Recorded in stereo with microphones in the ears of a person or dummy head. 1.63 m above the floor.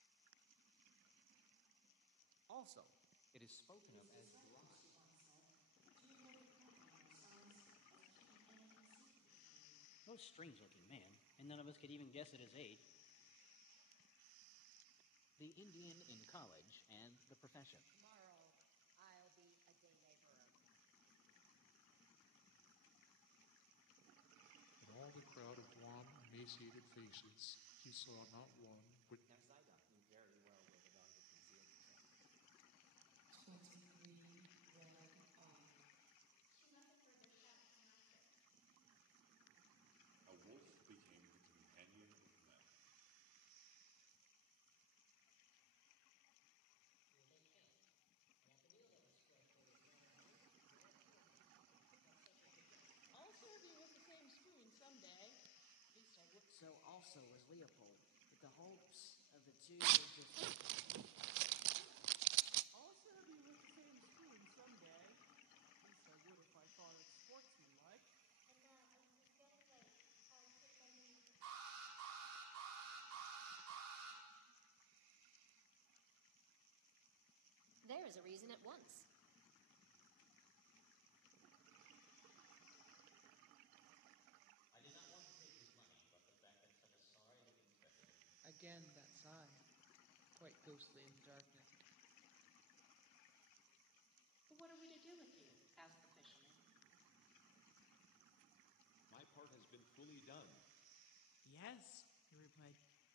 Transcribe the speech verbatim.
Also, it is spoken of as dry. Most strange-looking man, and none of us could even guess at his age. The Indian in college and the profession. Tomorrow, I'll be a day laborer. In all the crowd of wan, emaciated faces, he saw not one with... Now, Zidok knew very well where the dog had concealed himself. Twenty-three red eyes. She left for the shop after. A wolf became the companion of men. I'll serve you with the same spoon someday. At least I would. So also was Leopold, but the hopes of the two were just... I'll serve you with the same spoon someday. At least I would if I thought it sportsmanlike. And uh, I'm just gonna wait. I'll sit on you. There is a reason at once. I did not want to take his money, but the fact that such a sorry-looking spectacle... Again, that sigh, quite ghostly in the darkness. But what are we to do with you? Asked the fisherman. My part has been fully done. Yes, he replied.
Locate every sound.
2.5 s a man speaking: 60° right (ahead or behind), 1.0 m; by 4.8 s 50° left (ahead or behind), 1.7 m
3.8 s a woman speaking: 30° right (ahead or behind), 5.5 m
10.1 s a man speaking: 25° left (ahead or behind), 0.8 m
15.4 s a man speaking: 15° left (ahead or behind), 0.6 m
17.9 s a woman speaking: 50° right (ahead or behind), 1.3 m
24.8 s a man speaking: 60° left (ahead or behind), 1.1 m
29.3 s a man speaking: 40° right (ahead or behind), 2 m
33.3 s a woman speaking: 40° right (ahead or behind), 2.5 m
36.5 s a woman speaking: 40° left (ahead or behind), 8 m
40.3 s a man speaking: 40° right (ahead or behind), 3 m
47.1 s a man speaking: 35° left (ahead or behind), 5.5 m
53.1 s a woman speaking: 25° left (ahead or behind), 2 m
56.5 s a man speaking: 65° left (ahead or behind), 0.9 m
59.8 s a zipper: 55° right (ahead or behind), 0.6 m
62.7 s a woman speaking: 60° right (ahead or behind), 1.0 m
68.5 s a woman speaking: 10° right (ahead or behind), 6.5 m
71.4 s an alarm: 85° right, 6.5 m
77.8 s a woman speaking: 80° right, 0.8 m
84.7 s a man speaking: 15° left (ahead or behind), 8 m
88.4 s a woman speaking: 10° right (ahead or behind), 1.3 m
94.5 s a woman speaking: centre (ahead or behind), 4 m
99.1 s a man speaking: 45° left (ahead or behind), 1.1 m
101.5 s a woman speaking: 55° left (ahead or behind), 0.6 m